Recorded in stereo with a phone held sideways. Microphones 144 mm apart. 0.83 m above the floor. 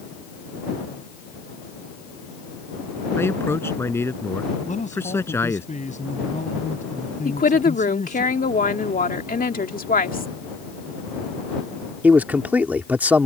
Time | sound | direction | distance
3.2 | a man speaking | 15° left (ahead or behind) | ?
4.7 | a man speaking | 55° left (ahead or behind) | ?
7.2 | a woman speaking | 70° left (ahead or behind) | ?
12.0 | a man speaking | 10° right (ahead or behind) | ?